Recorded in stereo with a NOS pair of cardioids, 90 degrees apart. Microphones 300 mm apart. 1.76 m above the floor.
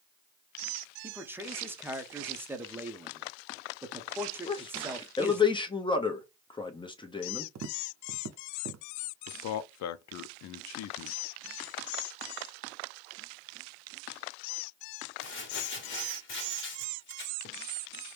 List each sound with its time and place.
1.0 s a man speaking: 5° right, 0.8 m
4.5 s a man speaking: 15° left, 1.0 m
7.5 s tapping: 60° right, 0.7 m
9.3 s a man speaking: 65° left, 0.6 m
15.2 s crumpling: 40° left, 1.4 m